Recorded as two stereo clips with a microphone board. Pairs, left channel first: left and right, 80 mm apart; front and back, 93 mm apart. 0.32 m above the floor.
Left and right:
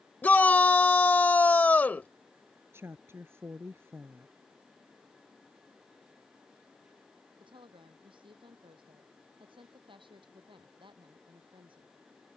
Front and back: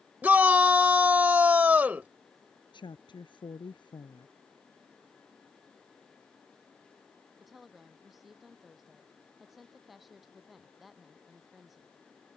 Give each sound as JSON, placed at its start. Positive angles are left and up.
{"t": 0.2, "sound": "a shout", "azimuth_deg": 130}
{"t": 2.7, "sound": "a woman speaking", "azimuth_deg": -30}
{"t": 7.4, "sound": "a woman speaking", "azimuth_deg": -90}